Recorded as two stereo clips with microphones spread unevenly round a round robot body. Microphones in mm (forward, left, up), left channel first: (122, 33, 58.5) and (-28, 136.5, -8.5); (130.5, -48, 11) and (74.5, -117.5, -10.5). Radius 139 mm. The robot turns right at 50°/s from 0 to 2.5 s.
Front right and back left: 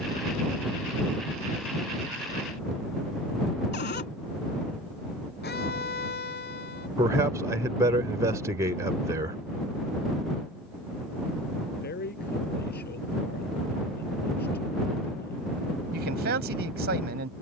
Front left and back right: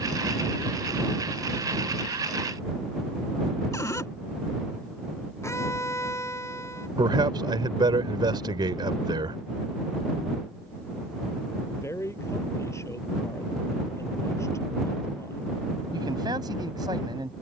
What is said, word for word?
Perhaps I had better investigate up there. Very quickly showed Carl. You can fancy the excitement and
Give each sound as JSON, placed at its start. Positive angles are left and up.
{"t": 3.7, "sound": "a cupboard door", "azimuth_deg": -5}
{"t": 5.4, "sound": "a violin", "azimuth_deg": -5}
{"t": 7.0, "sound": "a man speaking", "azimuth_deg": -155}
{"t": 11.8, "sound": "a man speaking", "azimuth_deg": -5}
{"t": 15.9, "sound": "a man speaking", "azimuth_deg": 170}